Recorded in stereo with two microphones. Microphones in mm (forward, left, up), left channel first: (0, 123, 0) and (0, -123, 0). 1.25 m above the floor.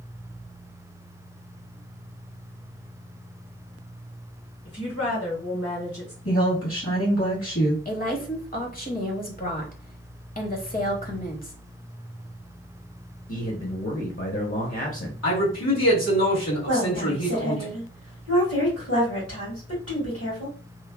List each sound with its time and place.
4.7 s a woman speaking: 70° left (ahead or behind), 1.5 m
6.2 s a woman speaking: 75° left (ahead or behind), 1.6 m
7.8 s a woman speaking: 35° left (ahead or behind), 0.8 m
13.3 s a man speaking: 60° left (ahead or behind), 0.8 m
15.2 s a man speaking: 85° left, 1.7 m
16.7 s a woman speaking: 80° left, 1.8 m